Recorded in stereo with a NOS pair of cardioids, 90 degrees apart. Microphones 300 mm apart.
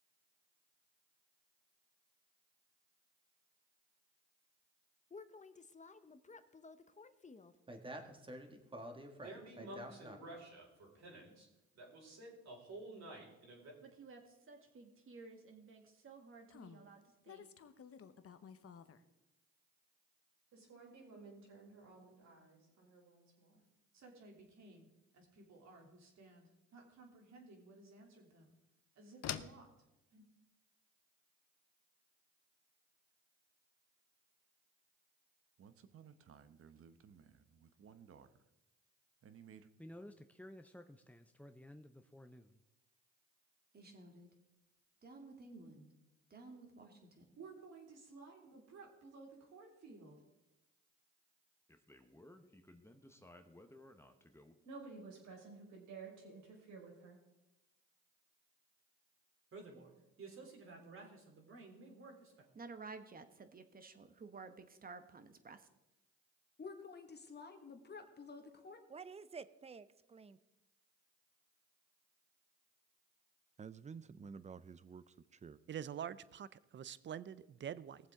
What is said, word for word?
We're going to slide in the brook below the cornfield. By that asserted equality of There right, be I monks doubt in not. Russia for penance that will sit a whole night in a ve- But he wept such big tears and begged so hard to be Come, allowed to stay. Let us talk a little about my father. The swarthy woman turned her almond eyes on her once more. Such I became, as people are who stand, not comprehending what is answered them, as if thought. Once upon a time there lived a man with one daughter, and he made... We noticed a curious circumstance toward the end of the forenoon. They shouted, "Down with England! Down with Washington!" We're going to slide in the brook below the cornfield. If they were, he could then decide whether or not to go. Nobody was present who could dare to interfere with her. Furthermore, the associative apparatus of the brain may work especially. Not arrived yet, said the official, who wore a big star upon his breast. We're going to slide in the brook below the corn. What is it? They exclaimed. As Vincent went about his works of charity. It is a large pocket of a splendid dead white,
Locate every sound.
5.1 s a woman speaking: 25° left, 0.8 m
7.7 s a man speaking: 15° right, 2 m
9.2 s a man speaking: 65° right, 5 m
13.8 s a woman speaking: 45° right, 2.5 m
16.5 s a woman speaking: 50° left, 1.0 m
20.5 s a woman speaking: 70° right, 5 m
23.9 s a woman speaking: 65° right, 3 m
29.2 s a door slam: 60° left, 0.6 m
35.6 s a man speaking: 45° right, 1.0 m
39.8 s a man speaking: 5° left, 0.5 m
43.7 s a woman speaking: 30° right, 2.5 m
47.4 s a woman speaking: 60° right, 3 m
51.7 s a man speaking: 10° left, 1.0 m
54.6 s a woman speaking: 70° right, 4.5 m
59.5 s a man speaking: 45° right, 3.5 m
62.5 s a woman speaking: 30° right, 1.2 m
66.6 s a woman speaking: 35° left, 1.7 m
68.9 s a woman speaking: 20° right, 0.6 m
73.6 s a man speaking: 25° right, 0.5 m
75.7 s a man speaking: 40° right, 0.5 m